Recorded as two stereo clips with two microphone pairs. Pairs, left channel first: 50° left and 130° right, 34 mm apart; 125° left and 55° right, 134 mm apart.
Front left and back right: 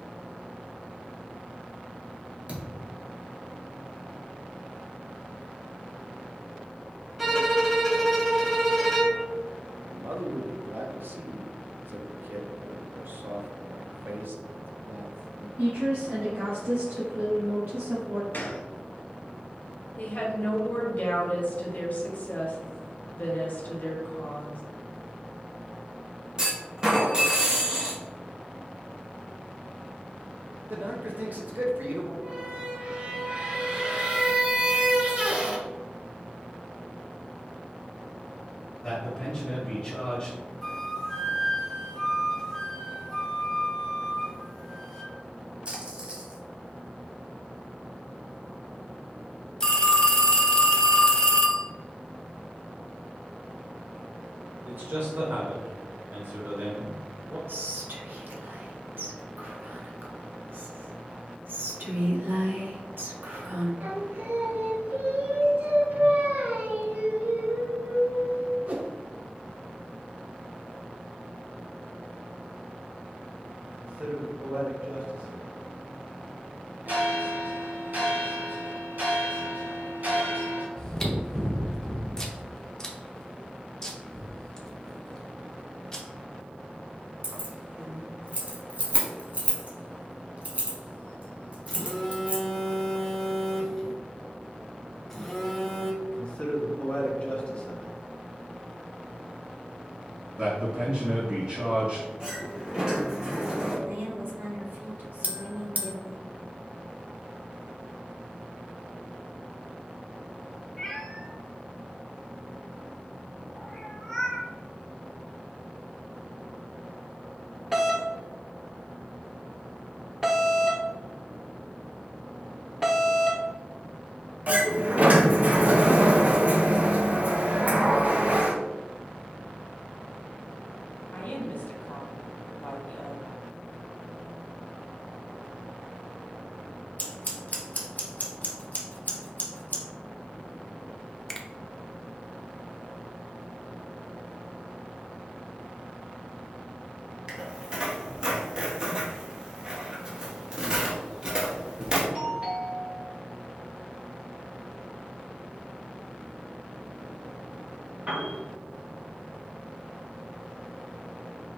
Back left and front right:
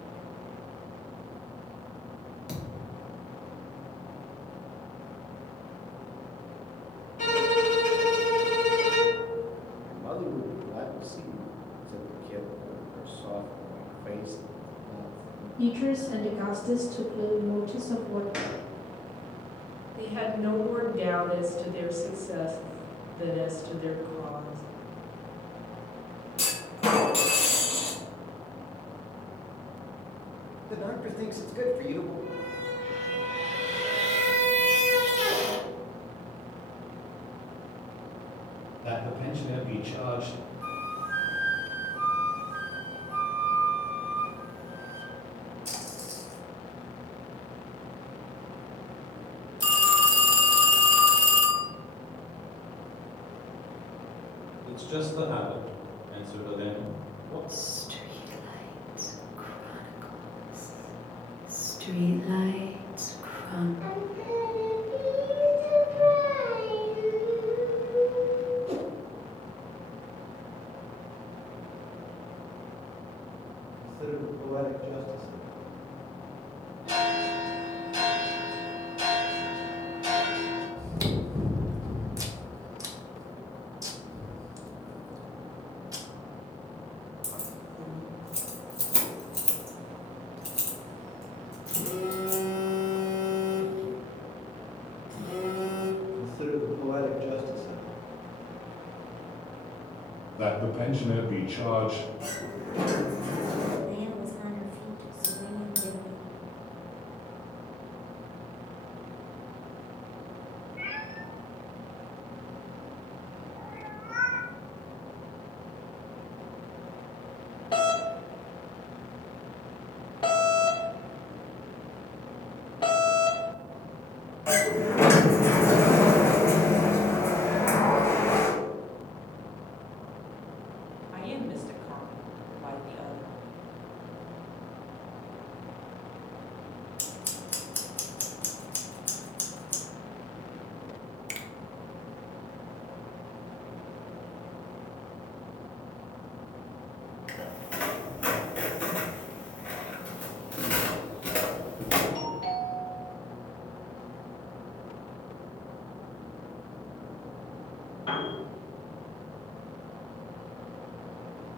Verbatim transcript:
Mother would like to see the kid with a soft face. Beatrice and Augustus took little notice of what they had no more doubt as to their success than as to their cause. The doctor thinks it's good for you. That the pensioner be charged It's just the habit, answered Helene. What? Streetlights Chronicles. Streetlights Chronicles. Instead of the poetic justice. That the pensioner be charged. Leanne was on her feet, swinging dimly.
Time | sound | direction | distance
2.5 | a thud | 135° right | 1.1 m
7.2 | a violin | 145° left | 0.8 m
9.8 | a man speaking | 130° right | 0.7 m
15.6 | a woman speaking | 120° right | 1.1 m
18.3 | a gunshot | 25° left | 0.6 m
20.0 | a woman speaking | 15° left | 1.0 m
26.4 | a clunk | 165° left | 1.1 m
30.7 | a man speaking | 155° right | 0.7 m
32.2 | a squeak | 75° right | 0.9 m
38.8 | a man speaking | 115° left | 1.2 m
40.6 | a flute | 5° right | 0.8 m
45.6 | a splash | 80° right | 1.0 m
49.6 | a phone ringing | 15° right | 0.7 m
54.6 | a man speaking | 115° right | 1.3 m
57.5 | whispering | 130° right | 1.1 m
63.8 | singing | 125° right | 0.8 m
68.7 | a whoosh | 90° right | 0.7 m
73.6 | a man speaking | 115° right | 1.4 m
76.8 | a bell | 105° right | 1.9 m
80.8 | chewing | 10° right | 0.7 m
87.2 | keys jangling | 90° right | 1.4 m
91.7 | a phone buzzing | 135° left | 0.7 m
96.0 | a man speaking | 100° left | 1.4 m
100.4 | a man speaking | 175° left | 2.0 m
102.2 | a sliding door | 80° right | 1.6 m
103.9 | a woman speaking | 125° right | 1.6 m
105.2 | a bell | 150° right | 0.6 m
110.8 | a cat meowing | 15° right | 1.0 m
117.7 | a doorbell | 160° left | 0.5 m
124.5 | a sliding door | 160° right | 0.5 m
131.1 | a woman speaking | 35° left | 1.2 m
137.0 | scissors | 55° left | 0.8 m
141.3 | a finger snap | 25° right | 0.5 m
147.3 | a squeak | 160° right | 0.9 m
152.2 | a doorbell | straight behind | 1.7 m
158.1 | a piano | 175° left | 1.4 m